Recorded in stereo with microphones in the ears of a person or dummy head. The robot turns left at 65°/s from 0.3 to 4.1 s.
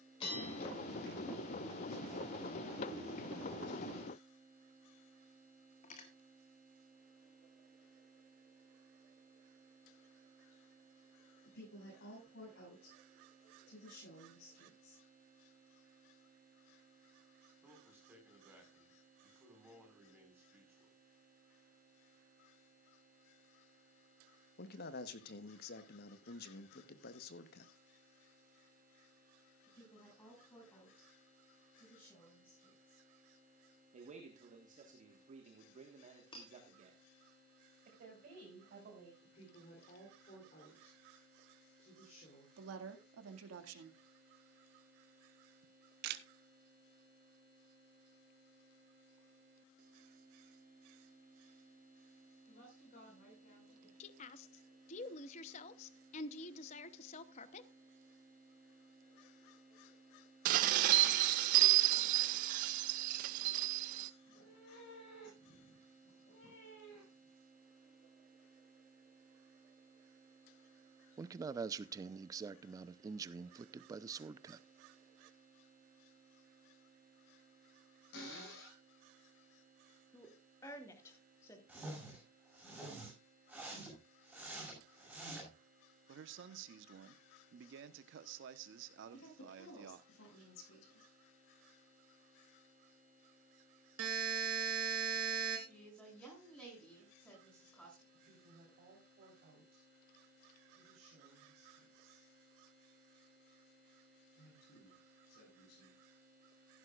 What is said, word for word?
People had all poured out to the show in the streets. Philip was taken aback and, and for the moment remained speechless. One cannot ascertain the exact amount of injury inflicted by the sword cut. The people had all poured out to the show in the streets. They waited till the necessity of breathing would bring the manatees up again. If there be, I believe, the people had all poured out to the show. The letter of introduction. You must be gone right now. She asks, do you lose yourselves? And do you desire to sell carpet? One cannot ascertain the exact amount of injury inflicted by the sword cut. You earn it, said But her son seized one and began to cut slices out of the thigh of the ox. That means freedom. She is a young lady, said Missus Costa. People had all poured out to the show in the streets. I too, said Lucy.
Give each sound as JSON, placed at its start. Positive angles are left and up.
{"t": 0.2, "sound": "a bell", "side_deg": 35, "distance_m": 6.5}
{"t": 5.8, "sound": "cutlery clinking", "side_deg": 40, "distance_m": 1.8}
{"t": 11.4, "sound": "a woman speaking", "side_deg": 55, "distance_m": 8.5}
{"t": 17.6, "sound": "a man speaking", "side_deg": -10, "distance_m": 5.0}
{"t": 24.6, "sound": "a man speaking", "side_deg": 55, "distance_m": 1.1}
{"t": 29.6, "sound": "a woman speaking", "side_deg": 20, "distance_m": 8.5}
{"t": 33.9, "sound": "a man speaking", "side_deg": -40, "distance_m": 1.6}
{"t": 36.3, "sound": "cutlery clinking", "side_deg": 25, "distance_m": 3.5}
{"t": 37.9, "sound": "a woman speaking", "side_deg": -55, "distance_m": 7.0}
{"t": 39.2, "sound": "a woman speaking", "side_deg": 40, "distance_m": 3.5}
{"t": 42.6, "sound": "a woman speaking", "side_deg": -85, "distance_m": 2.0}
{"t": 45.6, "sound": "a camera shutter", "side_deg": -60, "distance_m": 1.0}
{"t": 52.5, "sound": "a woman speaking", "side_deg": 45, "distance_m": 5.5}
{"t": 54.0, "sound": "a woman speaking", "side_deg": 45, "distance_m": 1.0}
{"t": 60.5, "sound": "dishes clattering", "side_deg": -50, "distance_m": 0.8}
{"t": 64.2, "sound": "a cat meowing", "side_deg": 55, "distance_m": 7.5}
{"t": 71.2, "sound": "a man speaking", "side_deg": -20, "distance_m": 0.7}
{"t": 78.1, "sound": "a cupboard door", "side_deg": 60, "distance_m": 7.5}
{"t": 80.1, "sound": "a woman speaking", "side_deg": 20, "distance_m": 3.0}
{"t": 81.7, "sound": "a whoosh", "side_deg": -10, "distance_m": 6.5}
{"t": 86.1, "sound": "a man speaking", "side_deg": -65, "distance_m": 1.1}
{"t": 89.1, "sound": "a woman speaking", "side_deg": 75, "distance_m": 8.0}
{"t": 94.0, "sound": "a buzzer", "side_deg": -75, "distance_m": 4.5}
{"t": 95.7, "sound": "a woman speaking", "side_deg": 5, "distance_m": 7.5}
{"t": 98.1, "sound": "a woman speaking", "side_deg": -50, "distance_m": 4.0}
{"t": 104.4, "sound": "a man speaking", "side_deg": 65, "distance_m": 5.0}